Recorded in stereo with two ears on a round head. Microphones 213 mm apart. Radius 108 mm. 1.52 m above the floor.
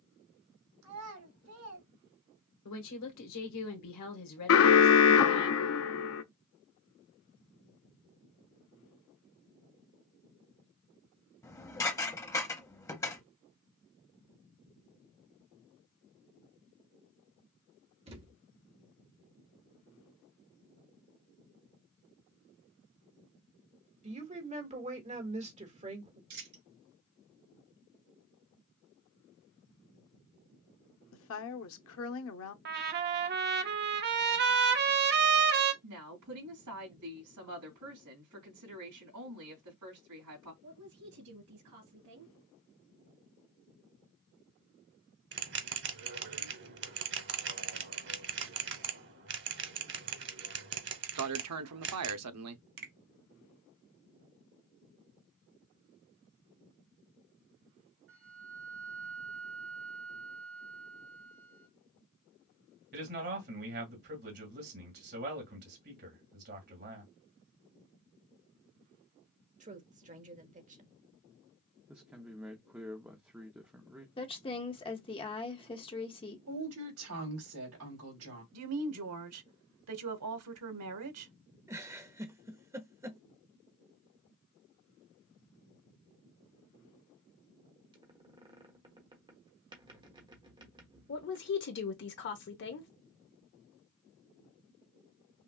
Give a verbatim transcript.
When she looked at Jaegu and beheld his red face, Do you remember waiting on Mister Frank? The fire was curling around. Now, putting aside the some other person for consideration only of the first three hypotheses. What was he to do with these costly things? Goddard turned from the fire suddenly. It is not often we have the privilege of listening to so eloquent a speaker as Doctor Lamb. Truth stranger than fiction. This can be made clear by three different reasons. Such things as the eye of history seek. Hold your tongue, said Uncle John. Do you mean, George, that you have offered her marriage? What was he to do with these costly things?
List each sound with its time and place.
0.8 s a child speaking: 85° right, 2.5 m; by 1.9 s 75° right (ahead or behind), 3 m
2.6 s a woman speaking: 80° left, 1.4 m
4.5 s an alarm: 65° left (ahead or behind), 0.6 m
11.4 s dishes clattering: 10° left (ahead or behind), 0.7 m
18.1 s a thud: 25° right (ahead or behind), 1.3 m
24.0 s a woman speaking: 30° right (ahead or behind), 1.5 m
26.3 s a dropped coin: 50° right (ahead or behind), 2.5 m
31.1 s a woman speaking: 55° left (ahead or behind), 0.6 m
32.6 s a trumpet: 45° right (ahead or behind), 0.7 m
35.8 s a woman speaking: 85° right, 3 m
40.6 s a woman speaking: 85° right, 2.5 m
45.3 s a bell: 50° right (ahead or behind), 0.8 m
51.2 s a man speaking: 75° right (ahead or behind), 0.7 m
52.8 s a finger snap: 50° right (ahead or behind), 1.1 m
58.1 s a flute: 55° right (ahead or behind), 3.5 m
62.9 s a man speaking: 45° right (ahead or behind), 2 m
69.6 s a woman speaking: 35° right (ahead or behind), 1.1 m
71.9 s a man speaking: 5° right (ahead or behind), 0.7 m
74.2 s a woman speaking: 25° left (ahead or behind), 1.1 m
76.5 s a woman speaking: 70° right (ahead or behind), 3 m
78.5 s a woman speaking: 70° right (ahead or behind), 1.0 m
81.7 s a giggle: 10° right (ahead or behind), 0.7 m
87.9 s a squeak: 20° right (ahead or behind), 1.2 m
91.1 s a woman speaking: 50° left (ahead or behind), 0.7 m